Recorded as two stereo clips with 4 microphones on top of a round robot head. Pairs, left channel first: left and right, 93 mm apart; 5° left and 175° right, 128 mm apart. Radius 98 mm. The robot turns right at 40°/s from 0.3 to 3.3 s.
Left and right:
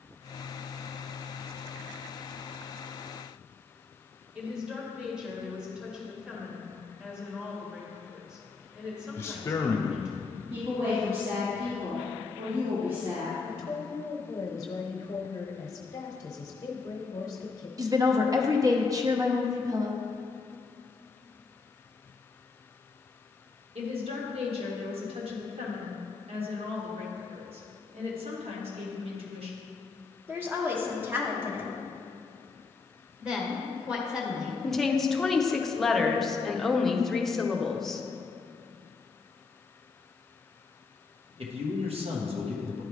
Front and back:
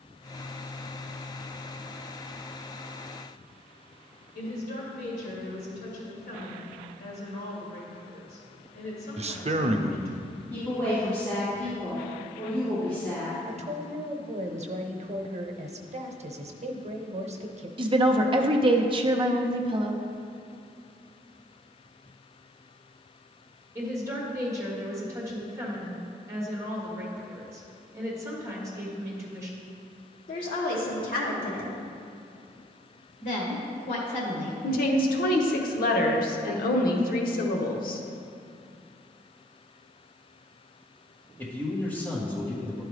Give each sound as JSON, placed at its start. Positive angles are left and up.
{"t": 4.3, "sound": "a woman speaking", "azimuth_deg": -10, "distance_m": 2.0}
{"t": 9.2, "sound": "a man speaking", "azimuth_deg": 150, "distance_m": 0.7}
{"t": 10.5, "sound": "a woman speaking", "azimuth_deg": -65, "distance_m": 2.5}
{"t": 13.5, "sound": "a woman speaking", "azimuth_deg": 145, "distance_m": 0.8}
{"t": 17.8, "sound": "a woman speaking", "azimuth_deg": -135, "distance_m": 0.6}
{"t": 23.8, "sound": "a woman speaking", "azimuth_deg": -105, "distance_m": 1.4}
{"t": 30.3, "sound": "a woman speaking", "azimuth_deg": -25, "distance_m": 1.3}
{"t": 33.2, "sound": "a woman speaking", "azimuth_deg": -10, "distance_m": 2.0}
{"t": 34.6, "sound": "a woman speaking", "azimuth_deg": 5, "distance_m": 0.8}
{"t": 41.4, "sound": "a man speaking", "azimuth_deg": -75, "distance_m": 1.2}